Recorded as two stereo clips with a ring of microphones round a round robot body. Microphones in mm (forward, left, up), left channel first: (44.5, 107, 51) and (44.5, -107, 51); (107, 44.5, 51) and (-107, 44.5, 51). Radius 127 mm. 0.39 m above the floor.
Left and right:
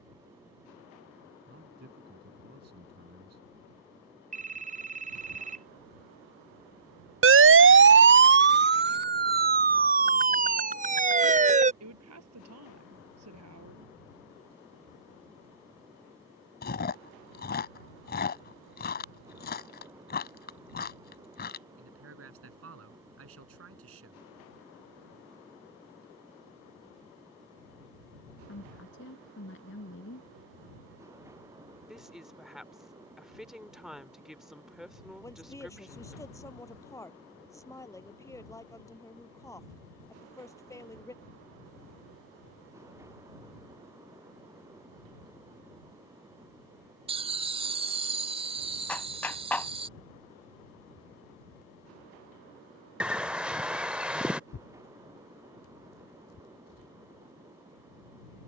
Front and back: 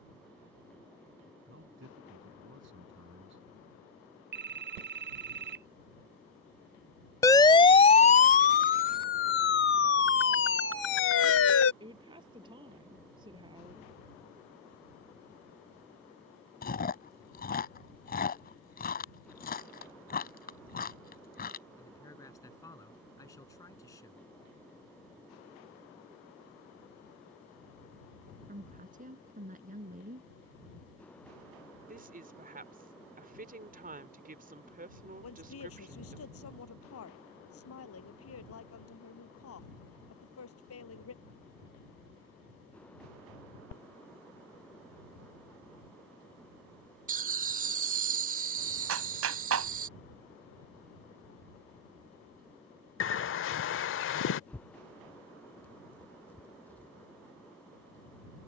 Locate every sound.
1.5 s a man speaking: 140° right
4.3 s a phone ringing: 145° right
7.2 s a siren: 75° right; by 11.7 s 35° right
11.8 s a woman speaking: 110° right
16.6 s chewing: 45° left
21.8 s a man speaking: 75° right
28.5 s a woman speaking: 130° left
31.9 s a woman speaking: 175° right
35.2 s a woman speaking: 15° left
47.1 s laughter: 145° right
48.9 s a clap: 175° left
53.0 s a bird: 5° right
54.5 s tearing paper: 85° left